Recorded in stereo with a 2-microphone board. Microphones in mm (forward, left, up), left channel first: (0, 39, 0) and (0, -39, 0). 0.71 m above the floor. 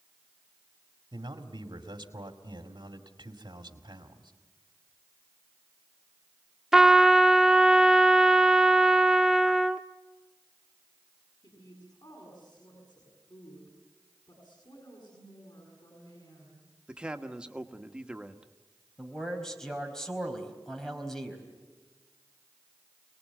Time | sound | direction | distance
1.1 | a man speaking | 60° right (ahead or behind) | 2 m
6.7 | a trumpet | 5° right (ahead or behind) | 0.9 m
11.4 | a woman speaking | 60° left (ahead or behind) | 7.5 m
16.9 | a man speaking | 10° right (ahead or behind) | 1.2 m
19.0 | a man speaking | 5° left (ahead or behind) | 4 m